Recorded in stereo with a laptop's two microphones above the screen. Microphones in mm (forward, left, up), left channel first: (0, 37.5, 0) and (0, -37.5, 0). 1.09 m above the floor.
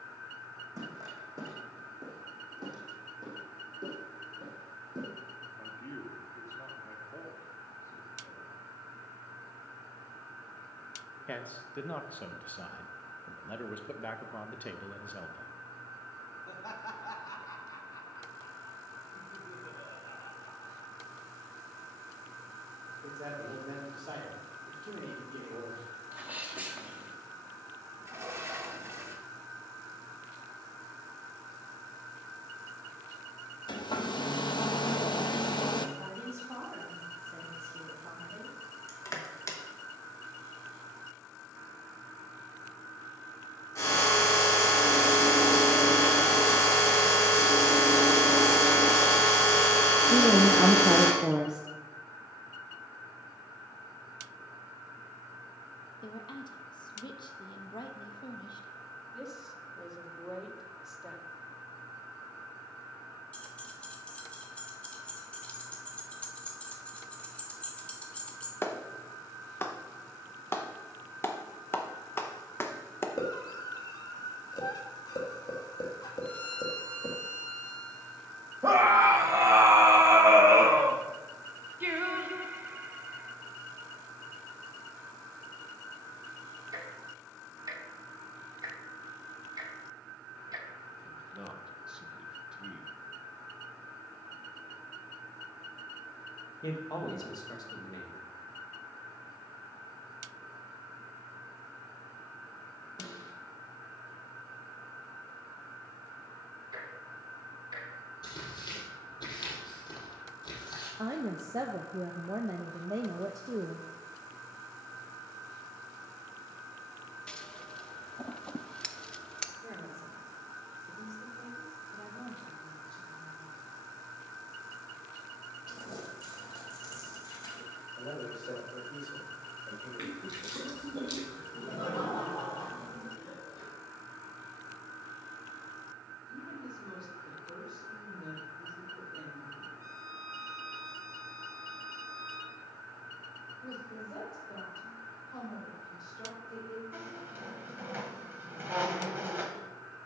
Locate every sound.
0.8 s footsteps: 55° right (ahead or behind), 3.5 m; by 5.1 s 70° right (ahead or behind), 3 m
5.5 s a man speaking: 40° left (ahead or behind), 1.6 m
11.3 s a man speaking: 20° left (ahead or behind), 0.9 m
16.5 s laughter: 50° left (ahead or behind), 1.4 m
23.0 s a man speaking: 80° right, 3 m
26.1 s a sneeze: 20° right (ahead or behind), 1.9 m
28.0 s a sliding door: 35° right (ahead or behind), 0.9 m
33.7 s a hair dryer: 80° left, 0.6 m
36.0 s a woman speaking: 40° right (ahead or behind), 2 m
38.9 s crushing: 45° left (ahead or behind), 1.1 m
43.8 s a drill: 45° left (ahead or behind), 3 m
50.1 s a woman speaking: 10° right (ahead or behind), 0.5 m
56.0 s a woman speaking: 80° left, 1.0 m
59.1 s a woman speaking: 5° right (ahead or behind), 1.9 m
63.3 s keys jangling: 20° left (ahead or behind), 1.1 m
68.6 s a clap: 35° left (ahead or behind), 0.7 m
73.2 s a scream: 60° left (ahead or behind), 1.5 m
76.2 s a violin: 15° left (ahead or behind), 1.5 m
78.6 s a scream: 40° right (ahead or behind), 1.6 m
81.8 s singing: 25° right (ahead or behind), 0.8 m
86.7 s ticking: 60° right (ahead or behind), 1.4 m
91.0 s a man speaking: 10° right (ahead or behind), 0.8 m
96.6 s a man speaking: 60° left (ahead or behind), 1.4 m
103.0 s a snare drum: 60° left (ahead or behind), 2.5 m
106.7 s ticking: 65° right (ahead or behind), 3.5 m
108.2 s tearing paper: 75° left (ahead or behind), 4.5 m
111.0 s a woman speaking: 50° right (ahead or behind), 0.7 m
117.3 s scissors: 10° left (ahead or behind), 0.5 m
119.6 s a woman speaking: 45° right (ahead or behind), 3 m
121.9 s a woman speaking: 10° left (ahead or behind), 1.6 m
125.7 s crumpling: 75° left (ahead or behind), 3 m
128.0 s a man speaking: 65° left (ahead or behind), 3 m
130.0 s crushing: 70° right (ahead or behind), 1.9 m
131.3 s laughter: 75° left (ahead or behind), 4.5 m
136.3 s a woman speaking: 80° right, 3 m
139.8 s a violin: 45° right (ahead or behind), 2.5 m
143.6 s a woman speaking: 70° left (ahead or behind), 3.5 m
146.9 s a squeak: 30° right (ahead or behind), 1.6 m